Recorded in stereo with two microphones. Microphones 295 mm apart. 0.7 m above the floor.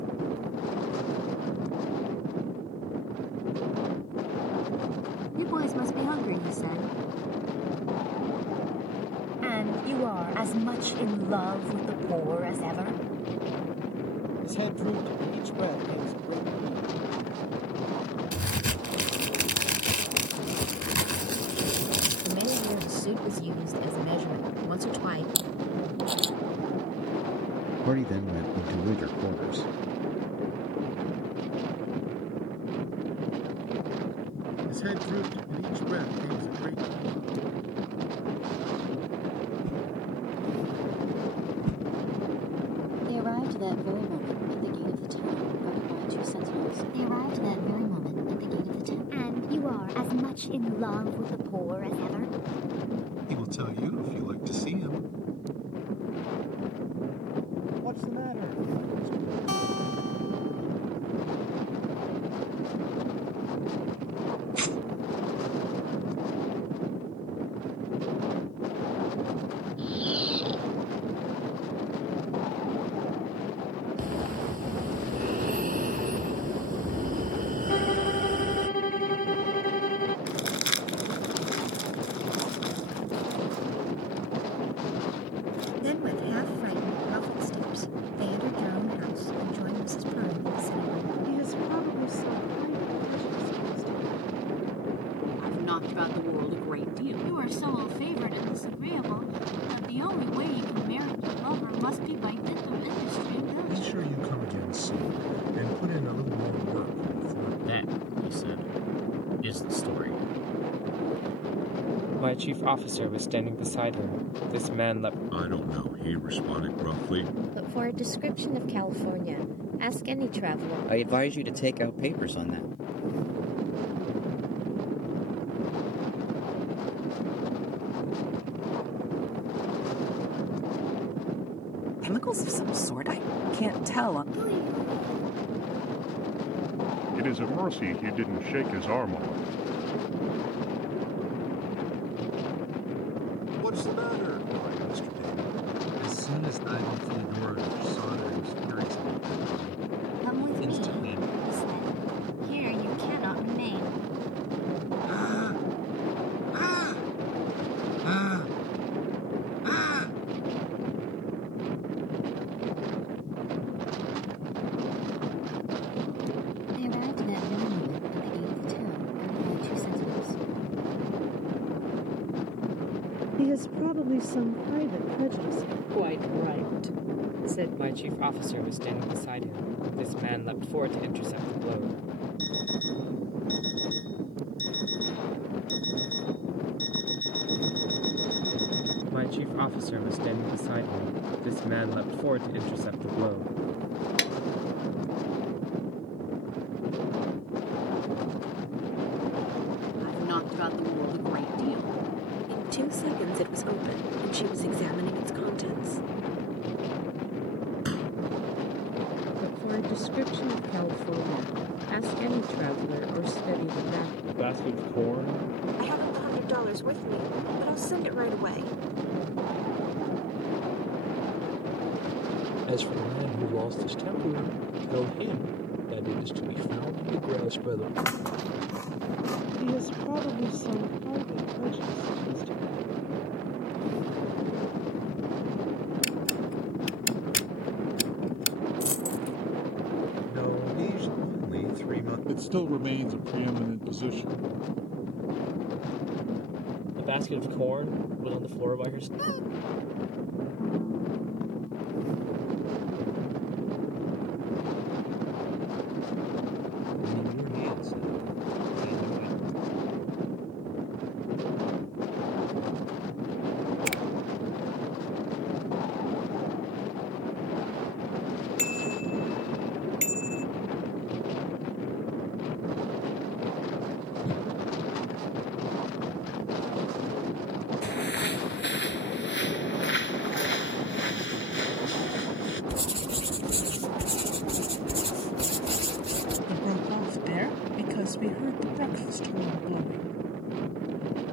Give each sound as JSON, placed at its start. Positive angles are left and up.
{"t": 5.4, "sound": "a woman speaking", "side_deg": 10}
{"t": 9.4, "sound": "a woman speaking", "side_deg": -5}
{"t": 14.4, "sound": "a man speaking", "side_deg": 20}
{"t": 18.3, "sound": "a crack", "side_deg": 75}
{"t": 22.2, "sound": "a woman speaking", "side_deg": -50}
{"t": 25.4, "sound": "a camera shutter", "side_deg": -20}
{"t": 27.9, "sound": "a man speaking", "side_deg": -40}
{"t": 34.7, "sound": "a man speaking", "side_deg": -40}
{"t": 39.6, "sound": "a whoosh", "side_deg": -70}
{"t": 43.1, "sound": "a woman speaking", "side_deg": -15}
{"t": 46.9, "sound": "a woman speaking", "side_deg": -75}
{"t": 49.1, "sound": "a woman speaking", "side_deg": 5}
{"t": 53.3, "sound": "a man speaking", "side_deg": -75}
{"t": 57.8, "sound": "a man speaking", "side_deg": -30}
{"t": 59.5, "sound": "a guitar", "side_deg": 80}
{"t": 64.6, "sound": "tearing paper", "side_deg": -70}
{"t": 69.8, "sound": "a squeak", "side_deg": -5}
{"t": 74.0, "sound": "breathing", "side_deg": -25}
{"t": 77.7, "sound": "a violin", "side_deg": 30}
{"t": 80.3, "sound": "crumpling", "side_deg": 75}
{"t": 85.8, "sound": "a woman speaking", "side_deg": -45}
{"t": 91.3, "sound": "a woman speaking", "side_deg": 60}
{"t": 95.4, "sound": "a woman speaking", "side_deg": -65}
{"t": 97.2, "sound": "a woman speaking", "side_deg": 70}
{"t": 103.7, "sound": "a man speaking", "side_deg": -50}
{"t": 107.6, "sound": "a man speaking", "side_deg": 50}
{"t": 112.2, "sound": "a man speaking", "side_deg": -20}
{"t": 115.3, "sound": "a man speaking", "side_deg": 50}
{"t": 117.5, "sound": "a woman speaking", "side_deg": -30}
{"t": 120.9, "sound": "a man speaking", "side_deg": 25}
{"t": 132.0, "sound": "a woman speaking", "side_deg": 10}
{"t": 134.3, "sound": "a child speaking", "side_deg": -75}
{"t": 137.2, "sound": "a man speaking", "side_deg": -5}
{"t": 143.6, "sound": "a man speaking", "side_deg": 65}
{"t": 146.0, "sound": "a man speaking", "side_deg": -65}
{"t": 150.2, "sound": "a woman speaking", "side_deg": -80}
{"t": 155.1, "sound": "a scream", "side_deg": 70}
{"t": 166.8, "sound": "a woman speaking", "side_deg": 25}
{"t": 173.4, "sound": "a woman speaking", "side_deg": -25}
{"t": 175.9, "sound": "a woman speaking", "side_deg": -30}
{"t": 177.8, "sound": "a man speaking", "side_deg": -25}
{"t": 182.4, "sound": "an alarm clock", "side_deg": 45}
{"t": 189.1, "sound": "a man speaking", "side_deg": -50}
{"t": 194.2, "sound": "a snare drum", "side_deg": 35}
{"t": 200.0, "sound": "a woman speaking", "side_deg": 50}
{"t": 202.5, "sound": "a woman speaking", "side_deg": 50}
{"t": 207.8, "sound": "a pop", "side_deg": -50}
{"t": 209.4, "sound": "a woman speaking", "side_deg": 35}
{"t": 214.3, "sound": "a man speaking", "side_deg": 20}
{"t": 215.8, "sound": "a woman speaking", "side_deg": -60}
{"t": 222.7, "sound": "a man speaking", "side_deg": -20}
{"t": 228.0, "sound": "scissors", "side_deg": 10}
{"t": 229.6, "sound": "a woman speaking", "side_deg": 5}
{"t": 236.0, "sound": "a camera shutter", "side_deg": 40}
{"t": 238.8, "sound": "a dropped coin", "side_deg": 45}
{"t": 240.3, "sound": "a man speaking", "side_deg": 40}
{"t": 242.3, "sound": "a man speaking", "side_deg": -20}
{"t": 247.0, "sound": "a man speaking", "side_deg": -25}
{"t": 249.2, "sound": "a squeak", "side_deg": 25}
{"t": 250.6, "sound": "a piano", "side_deg": 15}
{"t": 257.0, "sound": "a man speaking", "side_deg": 70}
{"t": 263.9, "sound": "a finger snap", "side_deg": 0}
{"t": 268.6, "sound": "a bicycle bell", "side_deg": 25}
{"t": 274.2, "sound": "a whoosh", "side_deg": 15}
{"t": 277.8, "sound": "footsteps", "side_deg": 35}
{"t": 282.7, "sound": "writing", "side_deg": -20}
{"t": 286.5, "sound": "a woman speaking", "side_deg": -30}